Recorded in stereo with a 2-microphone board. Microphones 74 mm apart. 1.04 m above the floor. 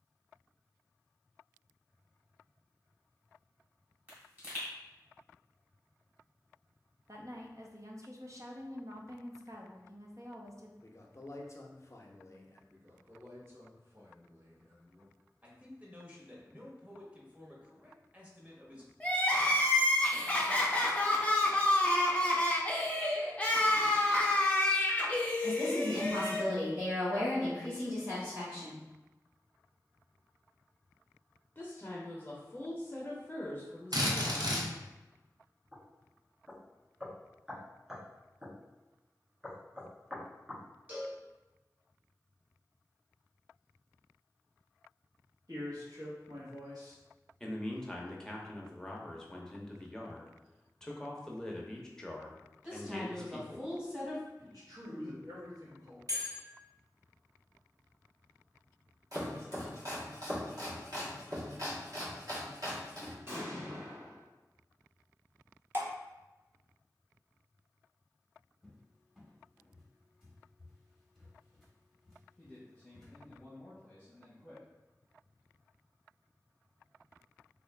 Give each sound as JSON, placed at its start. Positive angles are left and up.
{"t": 4.1, "sound": "a pop", "side_deg": -25, "distance_m": 1.8}
{"t": 7.1, "sound": "a woman speaking", "side_deg": -50, "distance_m": 0.6}
{"t": 10.8, "sound": "a man speaking", "side_deg": 45, "distance_m": 0.5}
{"t": 12.7, "sound": "a man speaking", "side_deg": -35, "distance_m": 1.0}
{"t": 15.4, "sound": "a man speaking", "side_deg": -20, "distance_m": 0.9}
{"t": 19.0, "sound": "crying", "side_deg": 20, "distance_m": 0.5}
{"t": 25.4, "sound": "a woman speaking", "side_deg": -35, "distance_m": 1.9}
{"t": 31.6, "sound": "a woman speaking", "side_deg": 30, "distance_m": 0.6}
{"t": 33.9, "sound": "a drill", "side_deg": -75, "distance_m": 0.7}
{"t": 35.7, "sound": "knocking", "side_deg": -10, "distance_m": 1.5}
{"t": 40.9, "sound": "a cowbell", "side_deg": -25, "distance_m": 1.3}
{"t": 45.5, "sound": "a man speaking", "side_deg": -70, "distance_m": 1.2}
{"t": 47.4, "sound": "a man speaking", "side_deg": 10, "distance_m": 0.6}
{"t": 52.6, "sound": "a woman speaking", "side_deg": -15, "distance_m": 1.3}
{"t": 54.4, "sound": "a man speaking", "side_deg": -65, "distance_m": 1.4}
{"t": 56.1, "sound": "a bell", "side_deg": -55, "distance_m": 1.0}
{"t": 59.1, "sound": "chopping", "side_deg": -55, "distance_m": 1.1}
{"t": 63.3, "sound": "an explosion", "side_deg": -35, "distance_m": 1.0}
{"t": 65.7, "sound": "dripping", "side_deg": -35, "distance_m": 0.6}
{"t": 68.6, "sound": "a cupboard door", "side_deg": -5, "distance_m": 0.9}
{"t": 72.4, "sound": "a man speaking", "side_deg": 0, "distance_m": 0.9}